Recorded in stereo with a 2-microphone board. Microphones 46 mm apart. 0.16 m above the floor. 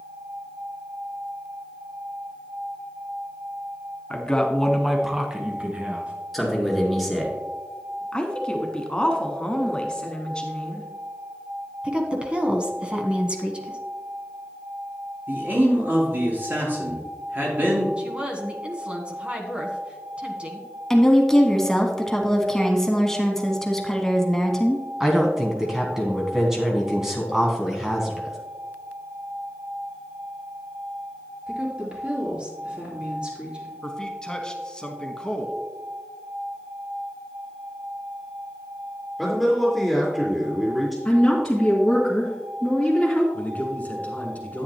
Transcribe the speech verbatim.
I've got one in my pocket you can have. Something within me said, I think it would be awful homely, said Imogen. Pick up the pills, the fat man screeches. The aim of the assassin had been... She was, in the insolence of high birth, tempting. And will you give yourself the trouble of carrying similar assurances to his creditors Meriton? I don't think the captain would venture anything so awfully hazardous. Pick up the pills, the fat man screeched. Her feet touched something cold. By the middle of the afternoon, we reached... I'm not to be a worker, nor even a help. When the Gildeys had time to be gone.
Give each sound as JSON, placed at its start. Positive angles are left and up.
{"t": 4.1, "sound": "a man speaking", "side_deg": 25, "distance_m": 1.3}
{"t": 6.3, "sound": "a man speaking", "side_deg": 0, "distance_m": 2.0}
{"t": 8.1, "sound": "a woman speaking", "side_deg": 20, "distance_m": 1.2}
{"t": 11.8, "sound": "a woman speaking", "side_deg": -20, "distance_m": 1.2}
{"t": 15.3, "sound": "a man speaking", "side_deg": -45, "distance_m": 3.5}
{"t": 18.0, "sound": "a woman speaking", "side_deg": -25, "distance_m": 1.3}
{"t": 20.9, "sound": "a woman speaking", "side_deg": 10, "distance_m": 1.2}
{"t": 25.0, "sound": "a woman speaking", "side_deg": -10, "distance_m": 1.2}
{"t": 31.5, "sound": "a woman speaking", "side_deg": -25, "distance_m": 3.0}
{"t": 33.8, "sound": "a man speaking", "side_deg": 20, "distance_m": 1.0}
{"t": 39.2, "sound": "a man speaking", "side_deg": 0, "distance_m": 4.0}
{"t": 41.0, "sound": "a woman speaking", "side_deg": 5, "distance_m": 2.0}
{"t": 43.3, "sound": "a man speaking", "side_deg": 35, "distance_m": 1.7}